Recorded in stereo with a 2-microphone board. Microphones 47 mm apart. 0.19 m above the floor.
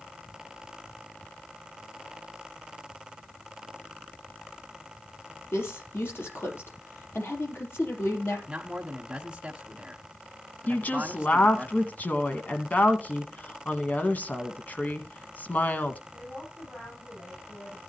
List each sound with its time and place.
5.5 s a woman speaking: 60° left (ahead or behind), 5 m
8.5 s a man speaking: 15° right (ahead or behind), 1.2 m
10.7 s a woman speaking: 40° left (ahead or behind), 1.3 m
16.1 s a woman speaking: 25° left (ahead or behind), 8 m